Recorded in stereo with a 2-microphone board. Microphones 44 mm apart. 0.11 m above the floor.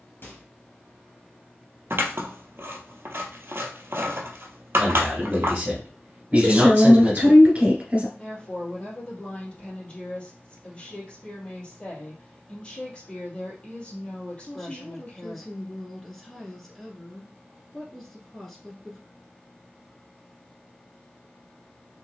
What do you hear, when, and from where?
0.2 s a microwave: 50° left (ahead or behind), 1.9 m
1.9 s scissors: 65° right (ahead or behind), 0.8 m
4.8 s a man speaking: 30° right (ahead or behind), 2 m
6.3 s a woman speaking: 35° right (ahead or behind), 1.6 m
8.2 s a woman speaking: 20° left (ahead or behind), 2.5 m
14.5 s a woman speaking: 5° left (ahead or behind), 1.2 m